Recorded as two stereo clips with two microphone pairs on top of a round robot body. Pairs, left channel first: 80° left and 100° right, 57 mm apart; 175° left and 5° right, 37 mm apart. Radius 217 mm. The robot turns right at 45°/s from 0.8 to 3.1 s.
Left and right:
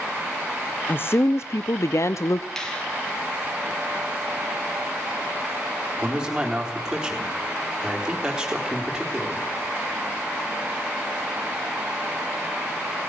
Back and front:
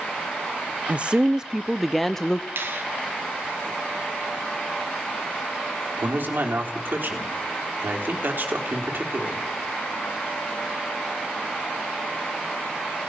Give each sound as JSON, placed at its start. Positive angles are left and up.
{"t": 0.9, "sound": "a woman speaking", "azimuth_deg": 40, "distance_m": 0.8}
{"t": 2.6, "sound": "a finger snap", "azimuth_deg": 0, "distance_m": 1.8}
{"t": 6.0, "sound": "a man speaking", "azimuth_deg": -20, "distance_m": 4.0}